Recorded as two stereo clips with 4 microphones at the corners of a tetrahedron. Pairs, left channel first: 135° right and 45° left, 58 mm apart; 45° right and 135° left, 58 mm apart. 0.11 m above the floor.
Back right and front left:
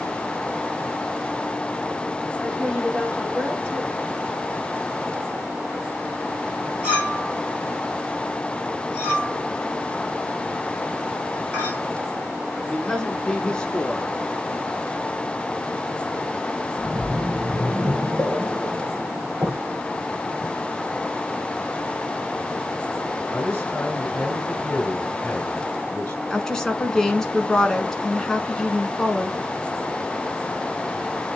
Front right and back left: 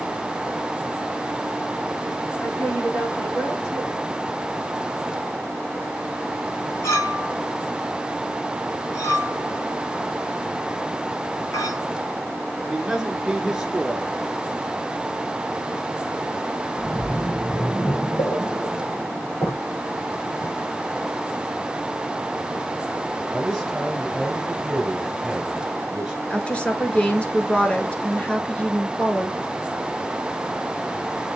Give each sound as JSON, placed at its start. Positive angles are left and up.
{"t": 2.4, "sound": "a woman speaking", "azimuth_deg": -10, "distance_m": 5.0}
{"t": 6.8, "sound": "a clink", "azimuth_deg": -15, "distance_m": 5.5}
{"t": 12.7, "sound": "a man speaking", "azimuth_deg": -170, "distance_m": 1.1}
{"t": 16.8, "sound": "a splash", "azimuth_deg": -10, "distance_m": 5.0}
{"t": 23.3, "sound": "a man speaking", "azimuth_deg": -170, "distance_m": 1.8}
{"t": 26.3, "sound": "a woman speaking", "azimuth_deg": -70, "distance_m": 1.2}